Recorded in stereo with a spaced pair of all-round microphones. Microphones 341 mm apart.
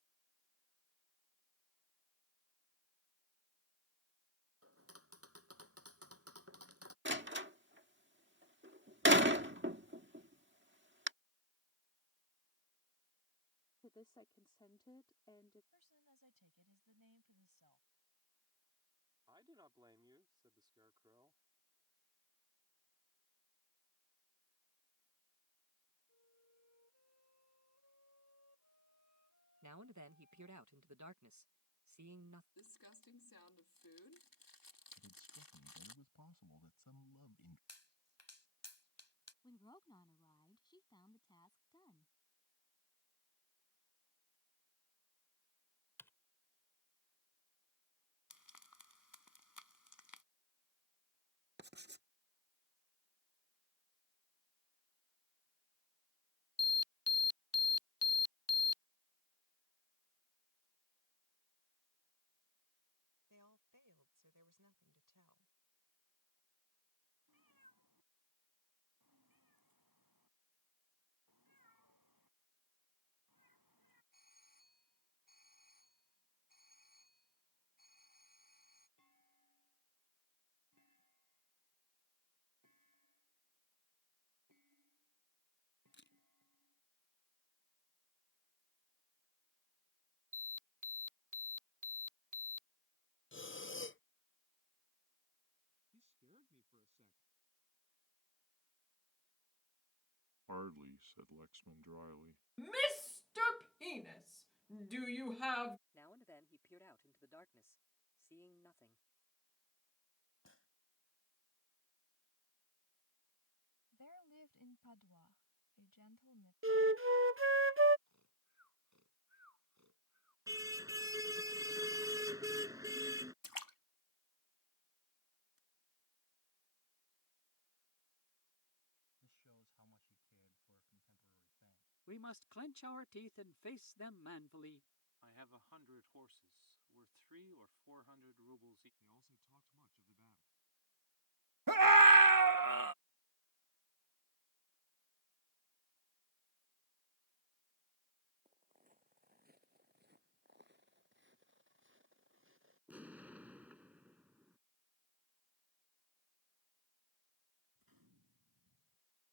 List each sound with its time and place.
4.6 s tapping: 45° right (ahead or behind)
7.0 s a door slam: 35° right (ahead or behind)
13.8 s a woman speaking: 15° left (ahead or behind)
15.7 s a woman speaking: 85° right
19.3 s a man speaking: 10° right (ahead or behind)
26.1 s a flute: 50° left (ahead or behind)
29.6 s a man speaking: 55° right (ahead or behind)
32.6 s crumpling: 75° left (ahead or behind)
35.0 s a man speaking: 80° left
37.7 s a pop: 50° left (ahead or behind)
39.4 s a woman speaking: 10° left (ahead or behind)
46.0 s typing on a keyboard: 5° left (ahead or behind)
48.3 s frying: 65° left (ahead or behind)
51.6 s writing: 30° right (ahead or behind)
56.6 s an alarm: 45° left (ahead or behind)
63.3 s a woman speaking: 65° right (ahead or behind)
67.3 s a cat meowing: 80° right
74.1 s a doorbell: 25° left (ahead or behind)
79.0 s a clunk: 65° right (ahead or behind)
85.9 s a camera shutter: 35° left (ahead or behind)
90.3 s an alarm: 65° right (ahead or behind)
93.3 s breathing: 35° left (ahead or behind)
95.9 s a man speaking: 20° right (ahead or behind)
100.5 s a man speaking: 70° right (ahead or behind)
102.6 s a shout: centre (ahead or behind)
105.9 s a man speaking: 10° left (ahead or behind)
110.5 s a gunshot: 40° left (ahead or behind)
113.9 s a woman speaking: 75° left (ahead or behind)
116.6 s a flute: 40° right (ahead or behind)
118.1 s snoring: 55° right (ahead or behind)
120.5 s a car horn: 10° right (ahead or behind)
123.4 s a splash: 75° left (ahead or behind)
129.2 s a man speaking: 60° left (ahead or behind)
132.1 s a man speaking: 55° left (ahead or behind)
135.2 s a man speaking: 80° right
139.0 s a man speaking: 85° right
141.7 s a scream: 75° right (ahead or behind)
148.4 s footsteps: 20° right (ahead or behind); by 152.8 s 35° right (ahead or behind)
152.9 s an explosion: 5° right (ahead or behind)
157.8 s a gunshot: 85° right